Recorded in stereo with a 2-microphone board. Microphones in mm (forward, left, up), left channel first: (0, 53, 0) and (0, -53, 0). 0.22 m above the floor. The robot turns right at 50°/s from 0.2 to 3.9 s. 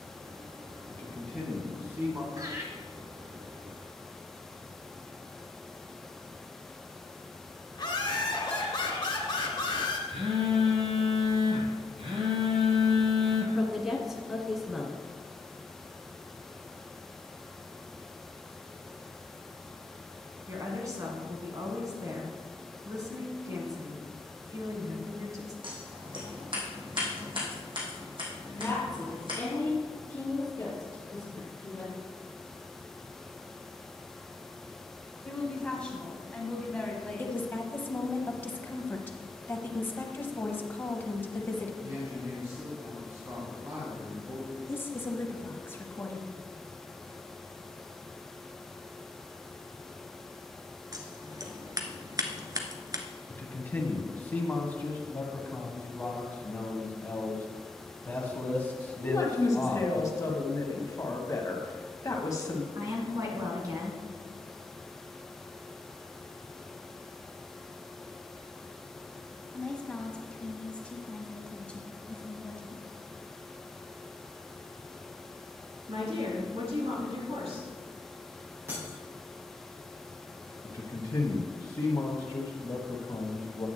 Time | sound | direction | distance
0.9 | a man speaking | 155° left | 2.5 m
2.4 | laughter | 40° right (ahead or behind) | 3.5 m
7.8 | laughter | 55° left (ahead or behind) | 1.9 m
10.1 | a phone buzzing | 60° right (ahead or behind) | 2.0 m
13.6 | a woman speaking | 5° right (ahead or behind) | 2 m
20.5 | a woman speaking | 30° right (ahead or behind) | 1.9 m
25.6 | scissors | 50° right (ahead or behind) | 3 m
28.5 | a woman speaking | 25° left (ahead or behind) | 4 m
35.2 | a woman speaking | 10° left (ahead or behind) | 1.6 m
37.2 | a woman speaking | 20° left (ahead or behind) | 1.0 m
41.8 | a man speaking | 30° right (ahead or behind) | 2 m
44.7 | a woman speaking | 20° left (ahead or behind) | 1.1 m
50.9 | scissors | 35° right (ahead or behind) | 1.0 m
53.3 | a man speaking | 15° left (ahead or behind) | 1.4 m
59.0 | a woman speaking | 30° left (ahead or behind) | 1.3 m
62.8 | a woman speaking | 35° right (ahead or behind) | 2 m
69.5 | a woman speaking | 10° left (ahead or behind) | 1.1 m
75.9 | a woman speaking | 65° right (ahead or behind) | 3.5 m
78.7 | breaking glass | 25° right (ahead or behind) | 4 m
80.6 | a man speaking | 30° left (ahead or behind) | 1.2 m